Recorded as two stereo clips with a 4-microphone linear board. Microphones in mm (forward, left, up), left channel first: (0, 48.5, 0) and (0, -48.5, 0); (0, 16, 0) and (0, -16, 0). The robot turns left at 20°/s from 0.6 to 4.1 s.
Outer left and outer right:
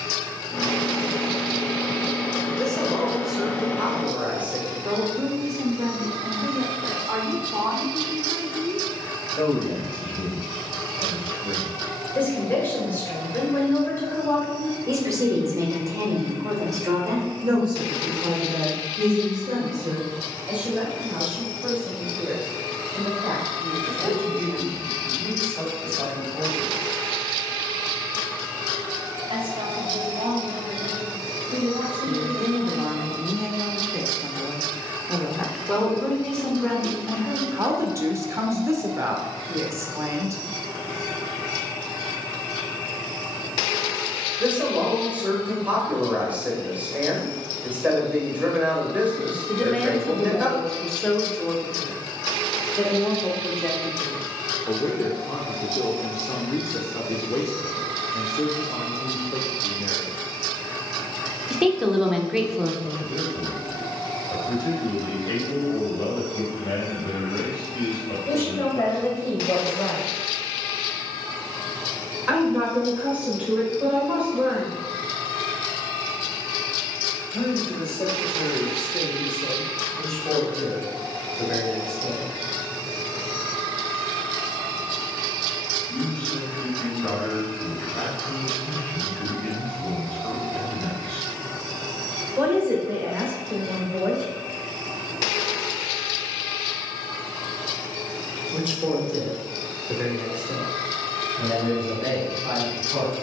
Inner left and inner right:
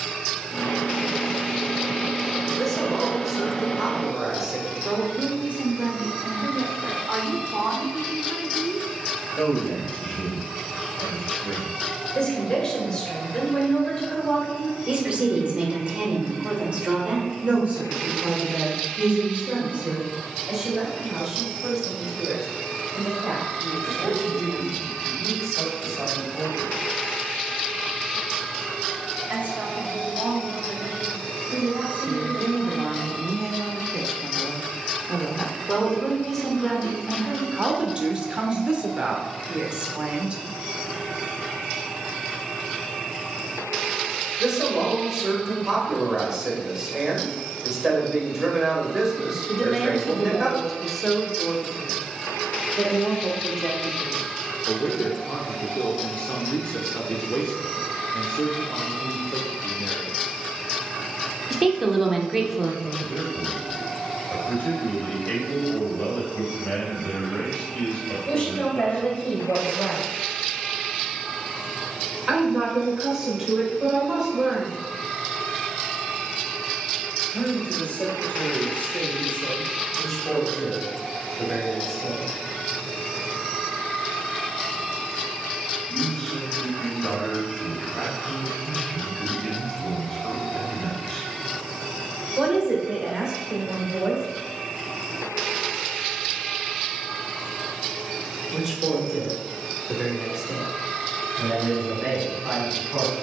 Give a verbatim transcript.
This alone served to popularize Signature. So movies and then internet, like, are you fond of movies, Reggie? Oh yes, movies. His conviction is strengthened when he overtook a walking woman. These proceedings may contend court of Strada. No, sir, because that he is in the study, sir. As she left the house, she burst into tears. And the fact is that to do, please help the sergeant over. È stato un uomo Well, ladies and brandy and honey. How the deuce comes this about? He exclaimed. This alone served to popularize Cygnus, and instead of being driven out of business, the demands of the rebels were so exorbitant that Norfolk rejected them. A waiter wanted the bill in some recess of his waistcoat and served it on a clean plate to be married. He spake the little man grateful of the a particularly able or well-equipped man in their race is a who should know better than he what is right. I have not been accustomed to it, but I must learn. Turning to the Secretary of State, he said, which Ford did the very next day. You simply desire to attract her attention to influence her eminence. What is it, they asked in one voice? Which Ford did the very next day. Whenever it was obeyed by the court.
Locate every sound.
2.6 s a man speaking: 10° left, 1.7 m; by 4.7 s 20° right, 1.7 m
4.8 s a woman speaking: 35° right (ahead or behind), 1.7 m
7.1 s a woman speaking: 35° right (ahead or behind), 1.6 m
9.4 s a man speaking: 55° left (ahead or behind), 1.9 m
12.2 s a woman speaking: 25° left (ahead or behind), 2 m
14.9 s a woman speaking: 35° right (ahead or behind), 1.7 m
17.4 s a woman speaking: 50° right (ahead or behind), 1.3 m
20.5 s a woman speaking: 10° right (ahead or behind), 2 m
23.8 s a man speaking: 10° left (ahead or behind), 2.5 m
29.3 s a woman speaking: 60° right (ahead or behind), 2.0 m
32.0 s a woman speaking: 5° right (ahead or behind), 0.9 m
35.7 s a woman speaking: 10° left (ahead or behind), 1.4 m
37.5 s a woman speaking: 30° right (ahead or behind), 1.1 m
44.4 s a man speaking: 15° right (ahead or behind), 2 m
49.5 s a woman speaking: 5° left (ahead or behind), 1.1 m
54.7 s a man speaking: 35° left (ahead or behind), 0.8 m
61.5 s a woman speaking: 5° right (ahead or behind), 0.9 m
62.8 s a man speaking: 50° left (ahead or behind), 2.5 m
68.3 s a woman speaking: 30° left (ahead or behind), 2.5 m
72.3 s a woman speaking: 15° right (ahead or behind), 1.7 m
77.3 s a man speaking: 55° left (ahead or behind), 2 m
79.9 s a man speaking: 5° left (ahead or behind), 2.5 m
85.9 s a man speaking: 15° left (ahead or behind), 3 m
92.4 s a woman speaking: 20° right (ahead or behind), 1.8 m
98.5 s a man speaking: 10° right (ahead or behind), 1.2 m
101.4 s a man speaking: 45° right (ahead or behind), 3 m